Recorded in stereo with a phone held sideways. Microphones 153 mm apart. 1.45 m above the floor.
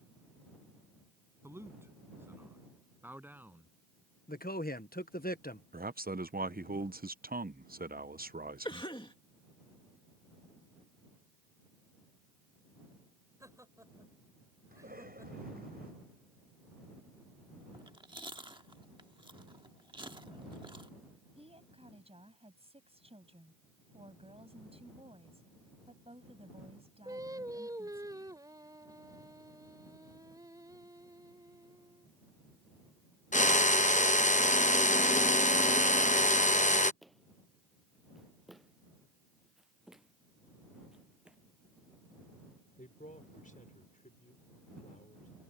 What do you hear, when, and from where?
1.4 s a man speaking: 15° right (ahead or behind); by 3.7 s 10° right (ahead or behind)
4.3 s a man speaking: 75° left (ahead or behind)
5.7 s a man speaking: 75° right (ahead or behind)
8.7 s a cough: 35° left (ahead or behind)
13.4 s laughter: 20° right (ahead or behind)
14.7 s a cough: 75° right (ahead or behind)
17.7 s chewing: 30° right (ahead or behind)
21.4 s a woman speaking: 40° right (ahead or behind)
27.1 s singing: 25° right (ahead or behind)
33.3 s a drill: 55° left (ahead or behind)
37.0 s footsteps: centre (ahead or behind); by 41.4 s 5° right (ahead or behind)
42.8 s a man speaking: 60° left (ahead or behind)